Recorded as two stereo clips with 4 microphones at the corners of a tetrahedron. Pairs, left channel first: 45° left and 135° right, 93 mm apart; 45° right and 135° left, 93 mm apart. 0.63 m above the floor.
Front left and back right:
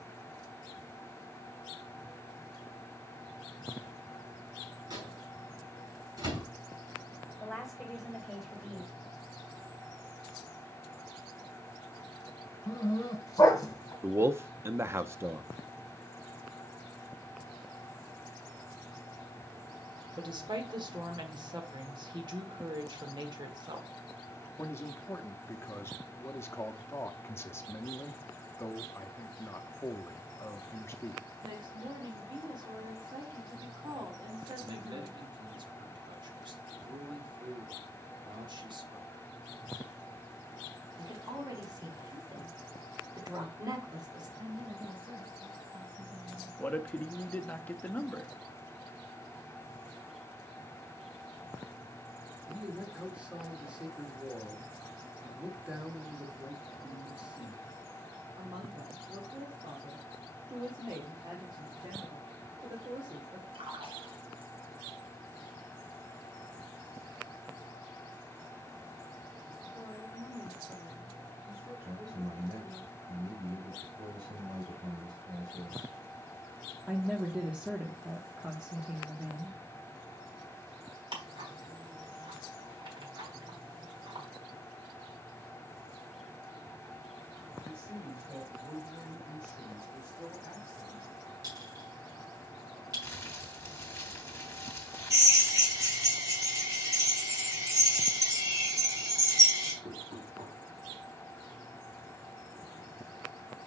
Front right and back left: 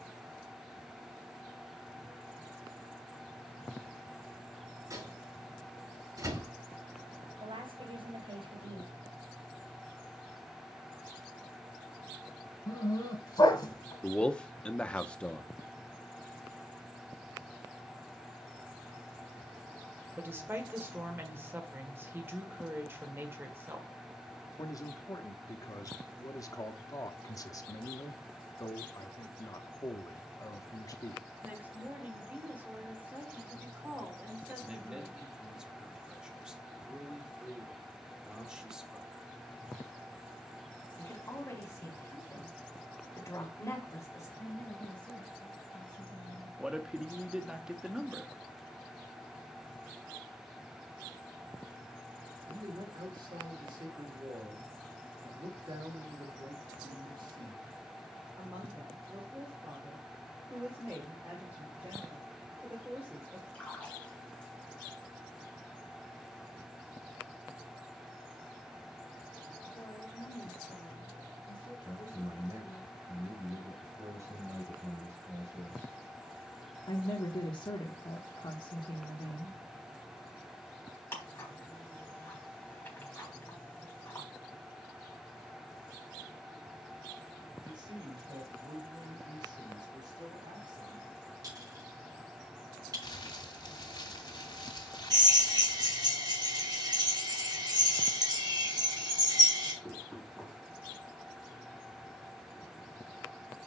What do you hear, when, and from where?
4.9 s a microwave: 175° right, 5 m
7.4 s a woman speaking: 135° left, 3 m
12.7 s a dog barking: 5° right, 1.4 m
14.0 s a man speaking: 110° right, 0.6 m
20.2 s a woman speaking: 160° right, 1.6 m
24.6 s a man speaking: 10° right, 0.9 m
31.4 s a woman speaking: 155° right, 2 m
34.6 s a man speaking: 145° right, 1.5 m
41.0 s a woman speaking: 100° right, 3 m
44.4 s a woman speaking: 120° right, 3.5 m
46.6 s a man speaking: 70° left, 0.9 m
52.5 s a man speaking: 150° left, 1.9 m
58.4 s a woman speaking: 160° right, 2 m
63.5 s a splash: 120° right, 3 m
69.7 s a woman speaking: 75° right, 2 m
71.8 s a man speaking: 170° right, 3 m
76.9 s a woman speaking: 60° right, 1.0 m
81.1 s ticking: 110° right, 3.5 m
87.6 s a man speaking: 165° left, 3.5 m
91.4 s a clink: straight behind, 4.5 m
93.0 s crumpling: 15° right, 1.8 m
95.1 s a drill: 170° left, 2.5 m
99.8 s knocking: 130° right, 3.5 m